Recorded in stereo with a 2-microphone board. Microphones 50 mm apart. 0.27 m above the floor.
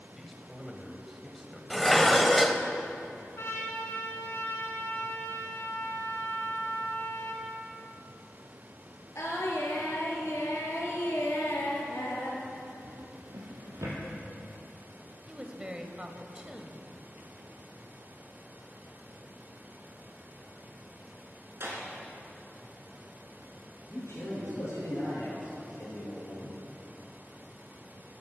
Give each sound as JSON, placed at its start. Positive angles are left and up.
{"t": 0.1, "sound": "a man speaking", "side_deg": 0, "distance_m": 1.3}
{"t": 1.7, "sound": "dishes clattering", "side_deg": 5, "distance_m": 0.7}
{"t": 3.4, "sound": "a trumpet", "side_deg": 60, "distance_m": 2.0}
{"t": 9.2, "sound": "singing", "side_deg": 65, "distance_m": 2.5}
{"t": 12.8, "sound": "a drawer", "side_deg": -65, "distance_m": 3.0}
{"t": 15.3, "sound": "a woman speaking", "side_deg": -20, "distance_m": 0.9}
{"t": 21.6, "sound": "a clap", "side_deg": -55, "distance_m": 2.0}
{"t": 23.9, "sound": "a man speaking", "side_deg": 75, "distance_m": 4.5}